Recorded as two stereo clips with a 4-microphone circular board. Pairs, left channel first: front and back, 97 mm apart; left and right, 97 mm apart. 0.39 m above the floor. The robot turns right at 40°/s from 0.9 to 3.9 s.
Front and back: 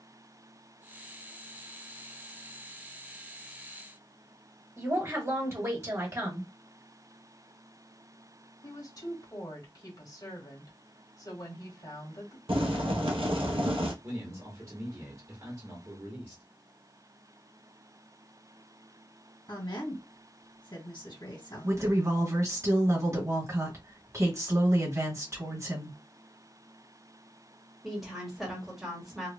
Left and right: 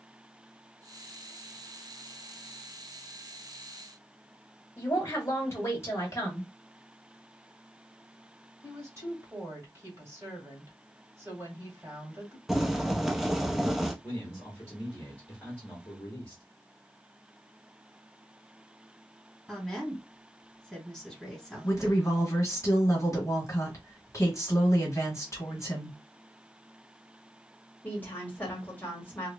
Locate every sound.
4.8 s a woman speaking: 135° left, 1.5 m
8.6 s a woman speaking: 35° right, 1.7 m
12.5 s boiling: 175° right, 0.7 m
14.0 s a man speaking: 140° left, 1.1 m
19.5 s a woman speaking: 5° left, 1.9 m
21.6 s a woman speaking: 135° left, 1.6 m
27.8 s a woman speaking: 100° left, 1.4 m